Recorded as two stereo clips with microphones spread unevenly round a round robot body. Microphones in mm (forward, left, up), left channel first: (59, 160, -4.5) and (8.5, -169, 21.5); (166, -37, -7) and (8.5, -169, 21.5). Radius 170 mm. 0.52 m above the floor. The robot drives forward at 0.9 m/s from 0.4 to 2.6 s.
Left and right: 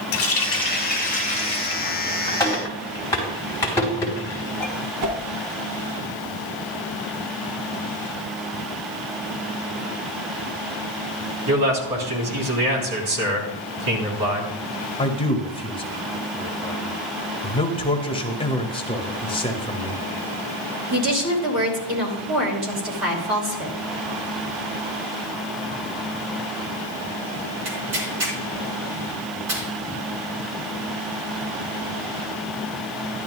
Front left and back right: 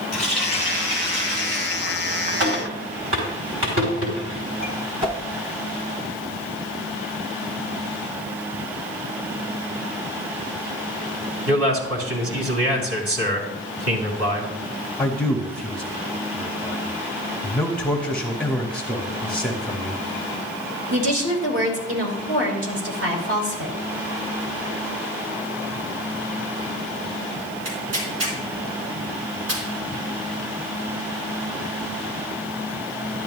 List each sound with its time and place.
0.1 s a running tap: 120° left, 1.0 m; by 4.7 s 165° left, 2.5 m
5.0 s a whoosh: 80° right, 2.0 m
11.5 s a man speaking: 135° right, 3 m
15.0 s a man speaking: 85° left, 0.9 m
20.9 s a woman speaking: 145° right, 3.5 m
27.6 s tearing paper: 140° right, 3.5 m